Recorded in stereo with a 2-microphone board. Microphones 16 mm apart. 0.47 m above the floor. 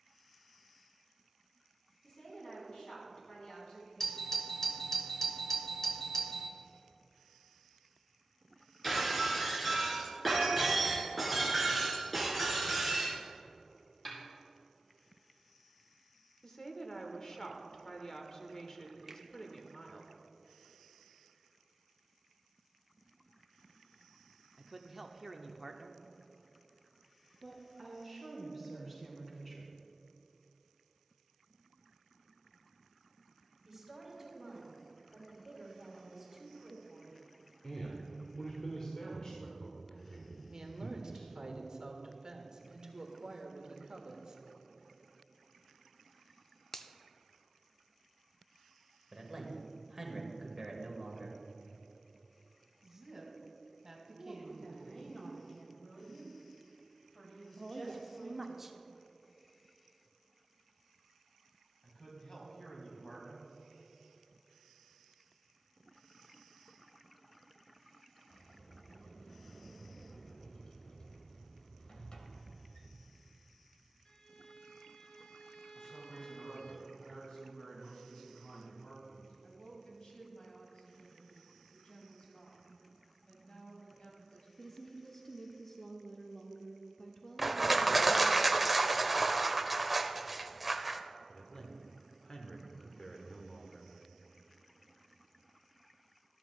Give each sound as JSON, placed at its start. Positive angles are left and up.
{"t": 2.0, "sound": "a woman speaking", "side_deg": 55, "distance_m": 4.0}
{"t": 4.0, "sound": "a doorbell", "side_deg": 25, "distance_m": 1.9}
{"t": 8.8, "sound": "breaking glass", "side_deg": 5, "distance_m": 2.5}
{"t": 14.1, "sound": "a snare drum", "side_deg": 15, "distance_m": 3.0}
{"t": 16.4, "sound": "a woman speaking", "side_deg": 35, "distance_m": 1.3}
{"t": 19.1, "sound": "a finger snap", "side_deg": -25, "distance_m": 1.1}
{"t": 24.6, "sound": "a man speaking", "side_deg": -10, "distance_m": 0.7}
{"t": 27.4, "sound": "a woman speaking", "side_deg": 5, "distance_m": 4.0}
{"t": 33.6, "sound": "a woman speaking", "side_deg": -10, "distance_m": 3.0}
{"t": 37.6, "sound": "a man speaking", "side_deg": 40, "distance_m": 1.4}
{"t": 40.5, "sound": "a woman speaking", "side_deg": -45, "distance_m": 1.3}
{"t": 46.7, "sound": "a finger snap", "side_deg": 25, "distance_m": 0.6}
{"t": 49.1, "sound": "a man speaking", "side_deg": -20, "distance_m": 1.9}
{"t": 52.8, "sound": "a woman speaking", "side_deg": -20, "distance_m": 3.0}
{"t": 54.1, "sound": "a woman speaking", "side_deg": 35, "distance_m": 2.5}
{"t": 57.6, "sound": "a woman speaking", "side_deg": -20, "distance_m": 0.8}
{"t": 61.8, "sound": "a man speaking", "side_deg": 45, "distance_m": 3.5}
{"t": 68.3, "sound": "a sliding door", "side_deg": 55, "distance_m": 1.2}
{"t": 74.0, "sound": "a violin", "side_deg": 70, "distance_m": 1.4}
{"t": 75.8, "sound": "a man speaking", "side_deg": 60, "distance_m": 3.5}
{"t": 79.4, "sound": "a woman speaking", "side_deg": 65, "distance_m": 2.5}
{"t": 84.6, "sound": "a woman speaking", "side_deg": 20, "distance_m": 0.7}
{"t": 87.4, "sound": "crushing", "side_deg": 0, "distance_m": 0.6}
{"t": 91.3, "sound": "a man speaking", "side_deg": 40, "distance_m": 1.5}